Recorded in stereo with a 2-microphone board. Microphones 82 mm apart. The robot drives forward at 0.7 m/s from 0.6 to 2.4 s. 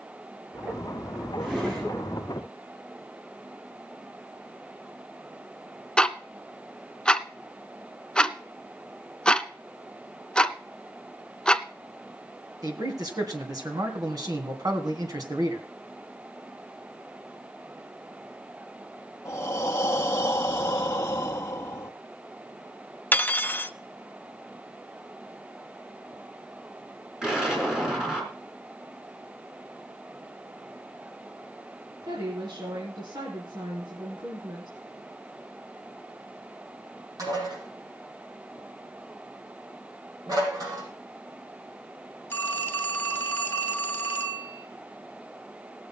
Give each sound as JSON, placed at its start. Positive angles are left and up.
{"t": 1.4, "sound": "a drawer", "side_deg": -10, "distance_m": 7.0}
{"t": 6.0, "sound": "ticking", "side_deg": 10, "distance_m": 0.6}
{"t": 12.6, "sound": "a man speaking", "side_deg": -55, "distance_m": 2.5}
{"t": 19.2, "sound": "breathing", "side_deg": 40, "distance_m": 0.9}
{"t": 23.1, "sound": "cutlery clinking", "side_deg": 20, "distance_m": 0.5}
{"t": 27.2, "sound": "an explosion", "side_deg": -10, "distance_m": 3.5}
{"t": 32.0, "sound": "a woman speaking", "side_deg": -60, "distance_m": 3.5}
{"t": 37.2, "sound": "dishes clattering", "side_deg": -50, "distance_m": 6.5}
{"t": 42.3, "sound": "a phone ringing", "side_deg": 30, "distance_m": 1.3}